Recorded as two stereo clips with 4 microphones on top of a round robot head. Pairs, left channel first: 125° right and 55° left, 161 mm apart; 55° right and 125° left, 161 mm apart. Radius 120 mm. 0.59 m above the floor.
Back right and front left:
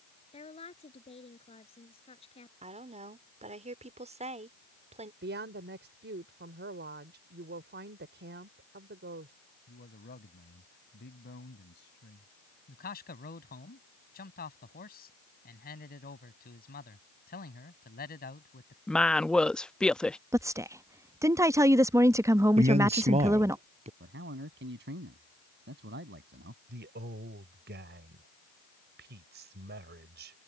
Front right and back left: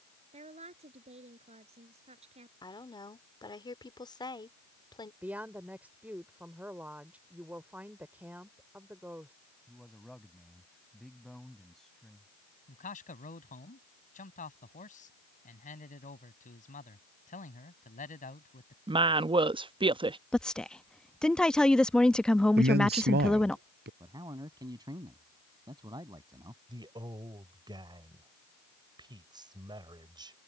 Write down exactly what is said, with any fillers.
There are lots of debating clubs in the Scotch capital. I don't know, but I hear people say. Plenty. Beyond the next butte from her lodge, you will find the camp of the ghost. He was a rugged man, big-boned and straight. Lukashka rode home, jumped off the horse, and handed it over to his mother, telling her to let it out with the... Mine was filthy. But stay. Didn't I tell you this morning to come home with your mattress and pillow and all? But how on earth can you train them? That's what I'd like to know. The old gang. Pete's marriage.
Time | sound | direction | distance
0.3 | a woman speaking | straight behind | ?
2.6 | a woman speaking | 10° left | ?
5.2 | a woman speaking | 45° left | ?
9.7 | a man speaking | 140° right | ?
12.7 | a man speaking | 95° right | ?
18.9 | a woman speaking | 150° left | ?
20.3 | a woman speaking | 25° left | ?
22.6 | a man speaking | 105° left | ?
24.0 | a man speaking | 60° left | ?
26.7 | a man speaking | 60° left | ?